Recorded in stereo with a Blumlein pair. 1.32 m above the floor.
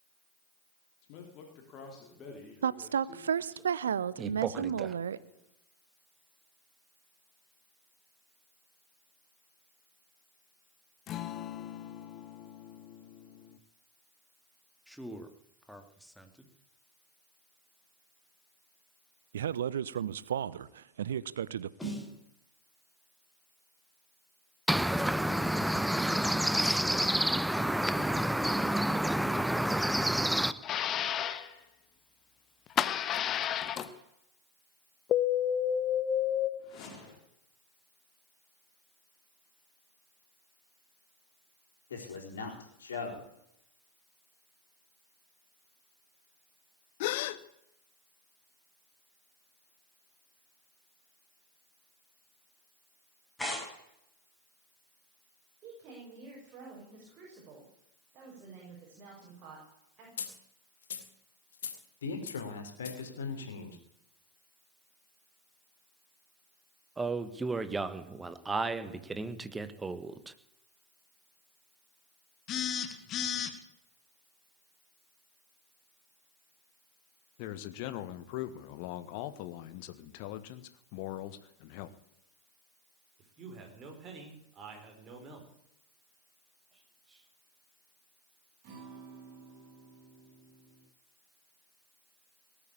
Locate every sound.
1.0 s a man speaking: 45° left, 3 m; by 3.6 s 10° left, 5 m
2.6 s a woman speaking: 65° right, 0.7 m
4.2 s a man speaking: 30° right, 1.4 m
11.1 s a guitar: 30° left, 0.9 m
14.9 s a man speaking: straight ahead, 2 m
19.3 s a man speaking: 65° right, 0.6 m
21.8 s a snare drum: 10° left, 4.5 m
24.7 s a bird: straight ahead, 0.7 m
30.6 s dishes clattering: 30° left, 1.2 m
32.8 s keys jangling: 25° left, 1.0 m
35.1 s an alarm: 30° left, 1.4 m
36.6 s a whoosh: 40° left, 4 m
41.9 s a man speaking: 65° left, 4.5 m
47.0 s a gasp: 50° left, 0.7 m
53.4 s tearing paper: 5° left, 7 m
55.6 s a woman speaking: 35° right, 6.5 m
60.2 s a dropped coin: 65° left, 2.5 m
62.0 s a man speaking: 65° left, 3.5 m
67.0 s a man speaking: 15° right, 1.6 m
72.5 s a phone buzzing: 35° left, 1.7 m
77.4 s a man speaking: 45° left, 1.5 m
83.2 s a man speaking: 30° right, 5 m
86.7 s whispering: 15° right, 8.5 m
88.6 s a guitar: 40° right, 7 m